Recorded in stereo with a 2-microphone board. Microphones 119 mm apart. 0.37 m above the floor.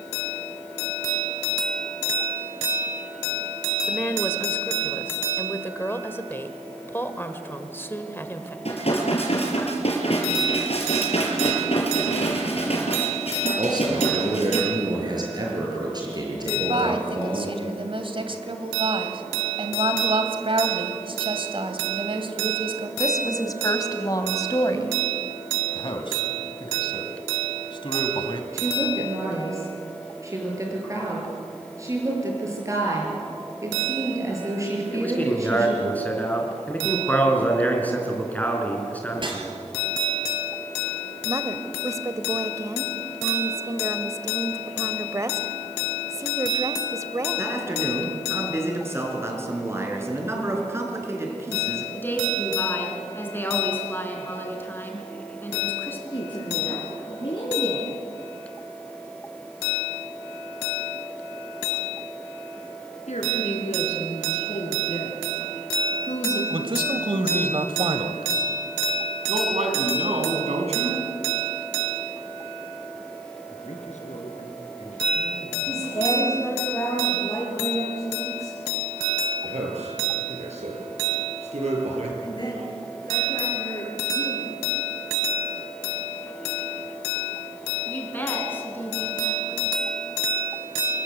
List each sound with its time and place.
3.9 s a woman speaking: 20° left (ahead or behind), 1.6 m
8.7 s dishes clattering: 60° left (ahead or behind), 5 m
13.6 s a man speaking: 35° right (ahead or behind), 6.5 m
16.7 s a woman speaking: 50° right (ahead or behind), 2.5 m
23.0 s a woman speaking: 30° left (ahead or behind), 2.5 m
25.8 s a man speaking: 45° left (ahead or behind), 2.5 m
28.5 s a woman speaking: 25° right (ahead or behind), 7 m
34.9 s a man speaking: 15° left (ahead or behind), 4.5 m
39.1 s a whoosh: 45° right (ahead or behind), 3.5 m
41.2 s a woman speaking: 25° right (ahead or behind), 1.2 m
47.4 s a man speaking: 20° right (ahead or behind), 5 m
51.9 s a woman speaking: 15° left (ahead or behind), 4.5 m
56.1 s a woman speaking: 45° left (ahead or behind), 4.5 m
63.1 s a woman speaking: 75° left (ahead or behind), 5 m
66.5 s a man speaking: 45° right (ahead or behind), 1.8 m
69.3 s a man speaking: 60° right (ahead or behind), 4 m
73.5 s a man speaking: 75° left (ahead or behind), 5 m
75.7 s a woman speaking: 30° left (ahead or behind), 10 m
79.4 s a man speaking: 70° right (ahead or behind), 7 m
82.2 s a woman speaking: 35° left (ahead or behind), 8 m
87.9 s a woman speaking: 15° left (ahead or behind), 4.5 m